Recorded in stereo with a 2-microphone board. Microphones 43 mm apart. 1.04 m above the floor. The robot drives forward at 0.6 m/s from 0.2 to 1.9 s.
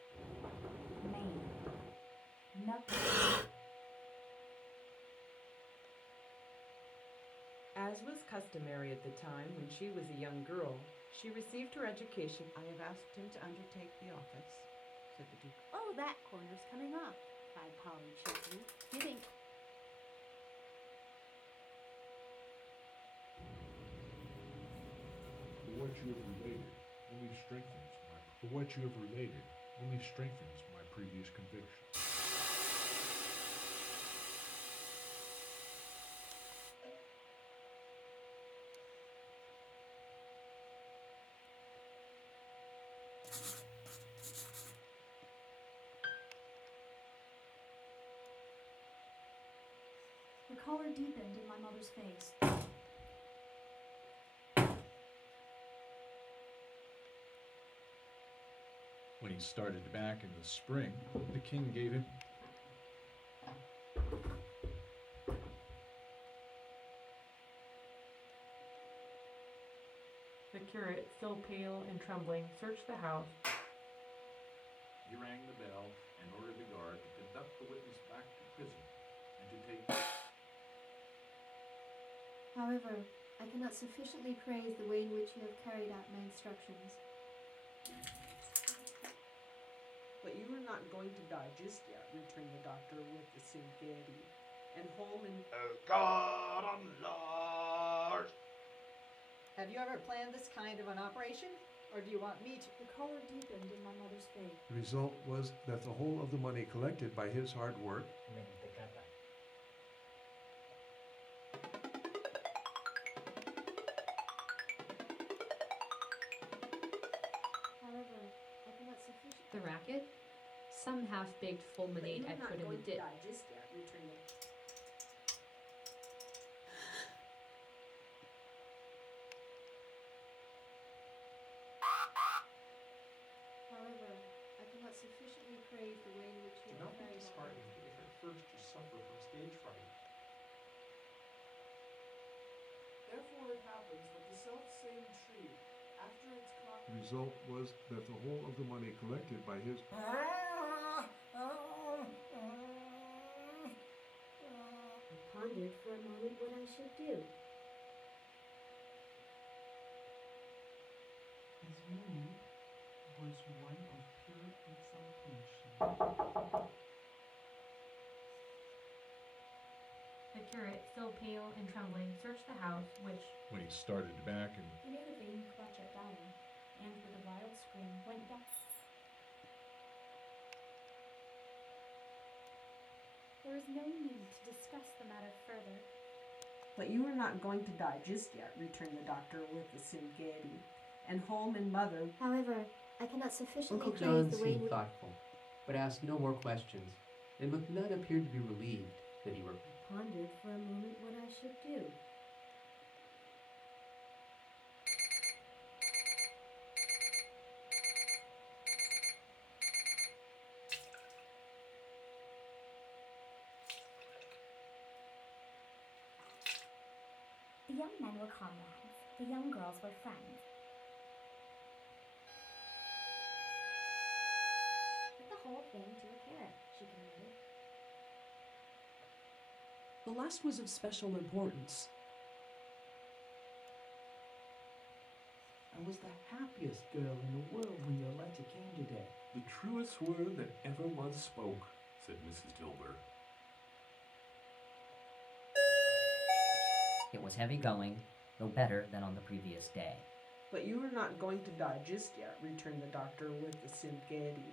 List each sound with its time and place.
1.0 s a woman speaking: 75° left (ahead or behind), 1.0 m
2.9 s breathing: 70° right (ahead or behind), 0.7 m
7.8 s a woman speaking: 35° left (ahead or behind), 0.7 m
12.6 s a woman speaking: 20° left (ahead or behind), 0.6 m
15.7 s a woman speaking: 60° right (ahead or behind), 0.5 m
18.2 s a crack: 60° right (ahead or behind), 1.3 m
23.4 s footsteps: 10° left (ahead or behind), 2.5 m; by 26.7 s 50° right (ahead or behind), 1.7 m
25.7 s a man speaking: 60° right (ahead or behind), 0.7 m
28.4 s a man speaking: 25° left (ahead or behind), 0.6 m
31.9 s a hiss: 55° right (ahead or behind), 1.0 m
36.8 s a cowbell: 20° left (ahead or behind), 1.3 m
43.2 s writing: 5° left (ahead or behind), 0.5 m
46.0 s a piano: 45° right (ahead or behind), 0.6 m
50.5 s a woman speaking: 10° right (ahead or behind), 1.5 m
52.4 s a door slam: 55° right (ahead or behind), 0.6 m
59.2 s a man speaking: 25° left (ahead or behind), 0.5 m
61.0 s a crack: 75° left (ahead or behind), 0.9 m
64.0 s a thud: 30° right (ahead or behind), 2 m
70.5 s a woman speaking: 40° right (ahead or behind), 0.9 m
73.4 s a clap: 30° left (ahead or behind), 1.1 m
75.0 s a man speaking: 10° left (ahead or behind), 1.4 m
79.9 s a snare drum: 45° left (ahead or behind), 0.5 m
82.5 s a woman speaking: 65° right (ahead or behind), 1.0 m
87.8 s crushing: 40° right (ahead or behind), 0.9 m
90.2 s a woman speaking: 15° right (ahead or behind), 0.7 m
95.5 s singing: 25° left (ahead or behind), 0.7 m
99.6 s a woman speaking: 30° right (ahead or behind), 0.8 m
102.8 s a woman speaking: 10° right (ahead or behind), 1.8 m
104.7 s a man speaking: 5° left (ahead or behind), 0.6 m
108.3 s a man speaking: 30° left (ahead or behind), 1.4 m
111.5 s a ringtone: 25° right (ahead or behind), 0.7 m
117.8 s a woman speaking: 65° right (ahead or behind), 0.7 m
119.5 s a woman speaking: 15° right (ahead or behind), 0.7 m
122.0 s a woman speaking: 65° right (ahead or behind), 1.3 m
124.3 s typing on a keyboard: 5° left (ahead or behind), 1.9 m
126.7 s a gasp: 5° left (ahead or behind), 1.2 m
131.8 s an alarm: 35° right (ahead or behind), 0.5 m
133.7 s a woman speaking: 15° left (ahead or behind), 0.9 m
136.7 s a man speaking: 5° left (ahead or behind), 1.6 m
143.1 s a woman speaking: 45° right (ahead or behind), 1.9 m
146.9 s a man speaking: 25° right (ahead or behind), 0.6 m
149.9 s crying: 55° left (ahead or behind), 0.7 m
155.1 s a woman speaking: 60° right (ahead or behind), 1.0 m
161.6 s a woman speaking: 40° right (ahead or behind), 2 m
165.8 s knocking: 10° left (ahead or behind), 1.6 m
170.3 s a woman speaking: 5° left (ahead or behind), 2.5 m
173.5 s a man speaking: 30° right (ahead or behind), 0.6 m
174.8 s a woman speaking: 50° right (ahead or behind), 1.7 m
178.5 s keys jangling: 25° left (ahead or behind), 1.3 m
183.4 s a woman speaking: 30° right (ahead or behind), 0.5 m
186.8 s a woman speaking: 65° left (ahead or behind), 1.3 m
192.2 s a woman speaking: 65° right (ahead or behind), 0.7 m
193.7 s a man speaking: 15° right (ahead or behind), 1.0 m
199.6 s a woman speaking: 45° left (ahead or behind), 1.4 m
204.9 s an alarm: 30° right (ahead or behind), 1.7 m
210.7 s a splash: 30° right (ahead or behind), 1.0 m
217.7 s a woman speaking: 70° left (ahead or behind), 0.8 m
222.3 s a violin: 45° left (ahead or behind), 1.1 m
225.2 s a woman speaking: 40° right (ahead or behind), 0.8 m
230.1 s a woman speaking: 5° right (ahead or behind), 0.5 m
235.7 s a man speaking: 25° right (ahead or behind), 1.6 m
239.3 s a man speaking: 65° right (ahead or behind), 0.9 m
245.6 s a doorbell: 45° right (ahead or behind), 1.3 m
247.1 s a man speaking: 45° left (ahead or behind), 0.5 m
250.5 s a woman speaking: 40° right (ahead or behind), 0.8 m